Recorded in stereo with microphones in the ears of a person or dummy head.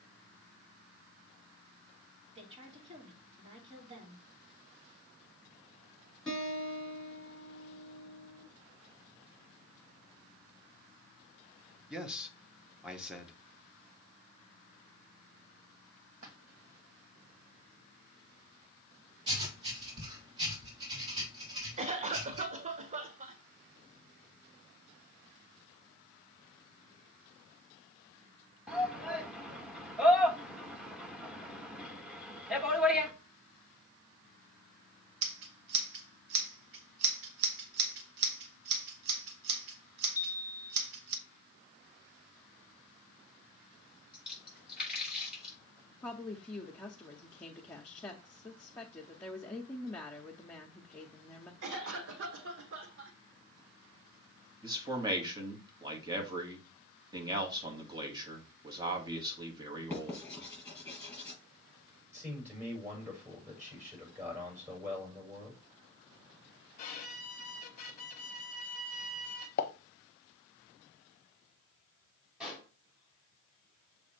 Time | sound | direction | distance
2.3 | a woman speaking | 30° right (ahead or behind) | 3 m
6.3 | a guitar | 5° left (ahead or behind) | 4.5 m
11.9 | a man speaking | 5° right (ahead or behind) | 1.4 m
16.2 | a splash | 50° right (ahead or behind) | 1.8 m
19.3 | writing | 30° right (ahead or behind) | 3 m
21.8 | a cough | 35° right (ahead or behind) | 1.0 m
28.7 | a shout | 5° right (ahead or behind) | 1.8 m
35.2 | scissors | 55° right (ahead or behind) | 1.1 m
40.1 | a chime | 5° right (ahead or behind) | 4 m
44.1 | a splash | 5° right (ahead or behind) | 5.5 m
46.0 | a woman speaking | 15° left (ahead or behind) | 0.8 m
51.6 | a cough | 65° right (ahead or behind) | 1.5 m
54.6 | a man speaking | 25° right (ahead or behind) | 2.0 m
59.9 | writing | 10° left (ahead or behind) | 5 m
62.1 | a man speaking | 15° right (ahead or behind) | 6 m
66.8 | a violin | 45° left (ahead or behind) | 0.9 m
69.6 | a pop | 50° left (ahead or behind) | 0.9 m
72.4 | a pop | 5° right (ahead or behind) | 4.5 m